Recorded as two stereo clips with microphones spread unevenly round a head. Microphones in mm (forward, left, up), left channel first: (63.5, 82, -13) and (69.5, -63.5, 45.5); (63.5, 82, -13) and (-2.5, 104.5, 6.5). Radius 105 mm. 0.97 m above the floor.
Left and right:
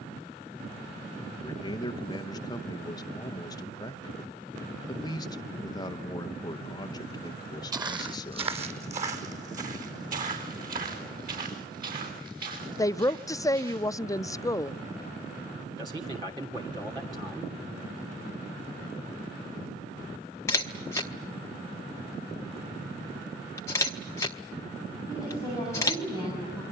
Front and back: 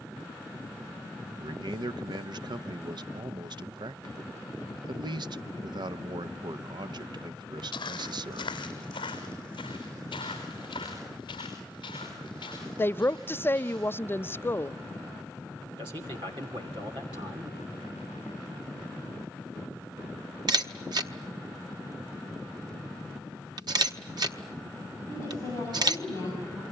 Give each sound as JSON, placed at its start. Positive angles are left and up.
{"t": 1.4, "sound": "a man speaking", "azimuth_deg": 145, "distance_m": 0.8}
{"t": 7.7, "sound": "footsteps", "azimuth_deg": -45, "distance_m": 1.7}
{"t": 12.8, "sound": "a woman speaking", "azimuth_deg": 35, "distance_m": 0.5}
{"t": 15.8, "sound": "a man speaking", "azimuth_deg": -160, "distance_m": 3.0}
{"t": 20.5, "sound": "a camera shutter", "azimuth_deg": 175, "distance_m": 0.8}
{"t": 25.1, "sound": "a woman speaking", "azimuth_deg": -160, "distance_m": 7.5}